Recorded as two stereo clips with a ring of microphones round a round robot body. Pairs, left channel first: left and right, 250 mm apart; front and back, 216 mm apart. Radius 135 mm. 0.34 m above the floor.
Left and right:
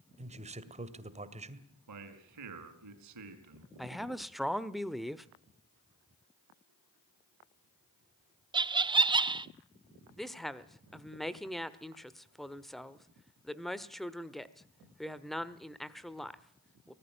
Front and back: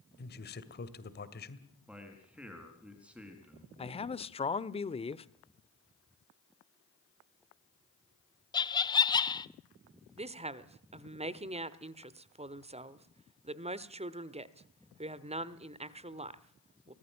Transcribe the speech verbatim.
Didn't you sit close to the partition? By a hair, it saved him. I have a strong belief. This habit of making out interests for themselves that most children get, who have none in actual life,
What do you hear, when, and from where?
0.2 s a man speaking: 30° right, 2 m
1.9 s a man speaking: 95° right, 4.5 m
3.8 s a man speaking: straight ahead, 0.9 m
8.5 s laughter: 45° right, 0.9 m
10.2 s a woman speaking: 175° left, 1.3 m